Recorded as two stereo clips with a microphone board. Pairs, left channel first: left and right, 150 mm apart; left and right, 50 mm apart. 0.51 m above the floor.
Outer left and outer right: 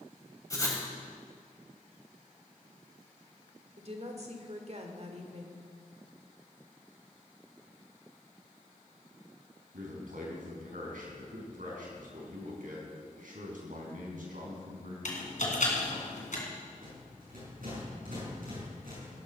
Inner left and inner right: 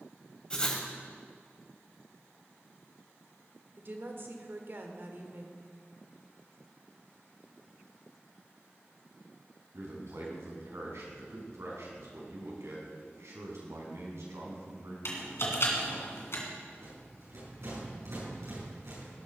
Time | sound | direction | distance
0.5 | writing | 25° left (ahead or behind) | 2.5 m
3.8 | a woman speaking | 50° right (ahead or behind) | 1.4 m
9.7 | a man speaking | 75° right (ahead or behind) | 4 m
15.1 | typing on a keyboard | 65° left (ahead or behind) | 2.5 m
16.8 | a rattle | 80° right | 6 m